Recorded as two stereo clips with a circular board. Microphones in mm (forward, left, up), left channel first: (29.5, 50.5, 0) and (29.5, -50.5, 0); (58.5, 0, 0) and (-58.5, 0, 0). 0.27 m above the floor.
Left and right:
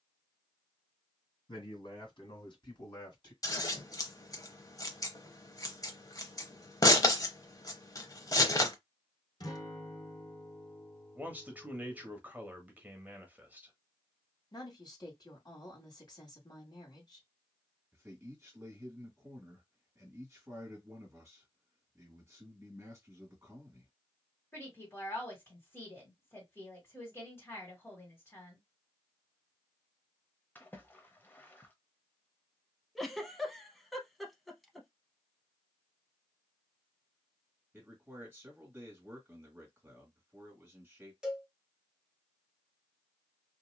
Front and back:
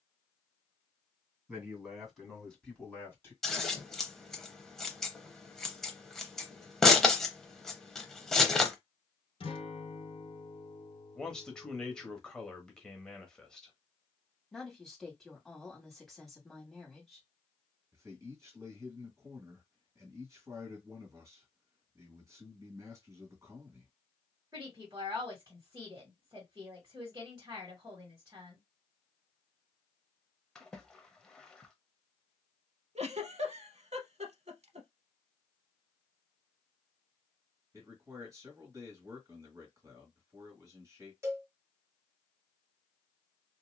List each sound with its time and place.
1.5 s a man speaking: 100° left, 2.5 m; by 3.3 s 60° left, 2.0 m
3.4 s scissors: 85° left, 0.8 m
9.4 s a guitar: 40° left, 0.9 m
11.2 s a man speaking: 70° right, 0.9 m
14.5 s a woman speaking: 90° left, 1.8 m
17.9 s a man speaking: 140° right, 1.8 m
24.5 s a woman speaking: 140° left, 1.6 m
30.6 s a splash: 70° left, 0.7 m
33.0 s a giggle: straight behind, 0.6 m
37.7 s a man speaking: 140° right, 1.8 m
41.2 s a cowbell: 160° right, 1.2 m